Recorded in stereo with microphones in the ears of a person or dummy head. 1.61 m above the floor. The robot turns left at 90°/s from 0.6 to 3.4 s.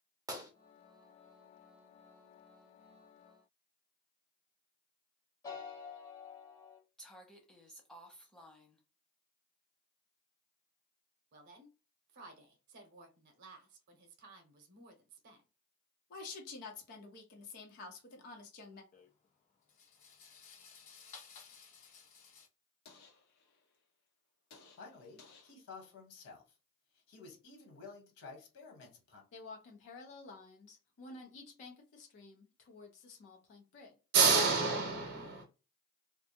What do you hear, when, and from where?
0.3 s a gunshot: 15° right (ahead or behind), 0.6 m
5.4 s a piano: 20° left (ahead or behind), 0.9 m
7.0 s a woman speaking: 5° left (ahead or behind), 0.8 m
11.3 s a woman speaking: 55° right (ahead or behind), 0.8 m
16.1 s a woman speaking: 55° left (ahead or behind), 1.2 m
18.9 s a rattle: 45° left (ahead or behind), 0.9 m
22.9 s a gunshot: 60° left (ahead or behind), 1.1 m
24.8 s a man speaking: 70° left (ahead or behind), 1.6 m
29.3 s a woman speaking: 50° left (ahead or behind), 0.7 m
34.1 s a door slam: 65° right (ahead or behind), 0.8 m